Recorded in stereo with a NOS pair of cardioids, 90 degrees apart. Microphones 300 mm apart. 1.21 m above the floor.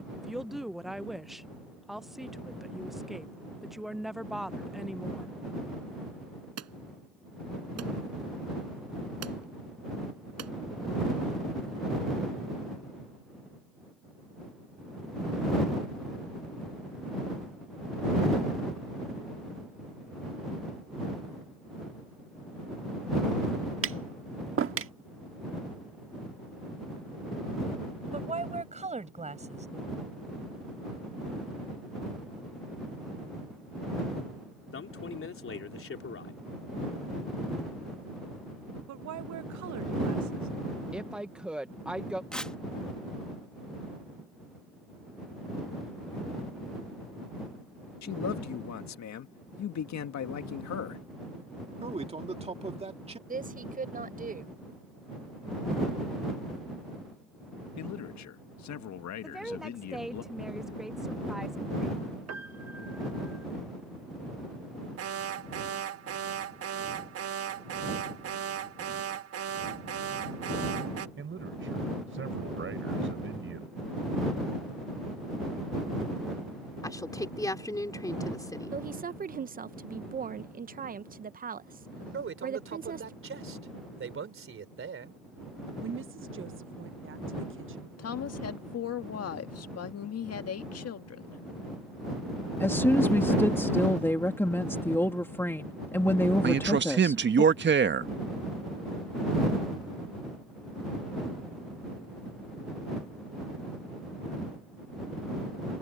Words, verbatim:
If you'll do what I wish, I'll see to it that you escape, that you are never bothered anymore. Colored glasses. Some twenty minutes later, the ship arrived. But why wear colored glasses? If I could, I'd go... She loved you once, ma'am. You began by liking her. Throw it on the top of that chip. This he could not do. In literature, several writers of Indian... The very next day, to Mary's great surprise and grief. In literature, several writers of Indian... I shall take the afternoon train to the city. So he suffered himself to be borne in triumph to the palace. Throw it on the, the top princess... of that chest. They won't see it there. When Missus Joseph went back to the kitchen, Thomas had four wives, by whom he had eight children. As soon as we stood still, they recommenced the old refrain, and when they overtook us... I entrust him to your care.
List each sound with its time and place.
0.1 s a woman speaking: straight ahead
6.6 s an alarm: 55° right
23.8 s tapping: 45° right
28.1 s a woman speaking: 20° right
34.7 s a man speaking: 45° left
38.9 s a woman speaking: 65° right
40.9 s a woman speaking: 5° right
42.3 s tearing paper: 5° left
48.0 s a man speaking: 65° left
51.8 s a man speaking: 20° right
53.3 s a woman speaking: 30° right
57.8 s a man speaking: 65° left
59.2 s a woman speaking: straight ahead
62.3 s a piano: 60° right
65.0 s an alarm: 55° right
71.2 s a man speaking: 40° right
76.8 s a woman speaking: 10° left
78.7 s a woman speaking: 30° right
82.1 s a man speaking: 45° right
85.8 s a woman speaking: 45° right
88.0 s a woman speaking: 55° left
92.6 s a woman speaking: 10° left
96.4 s a man speaking: 35° right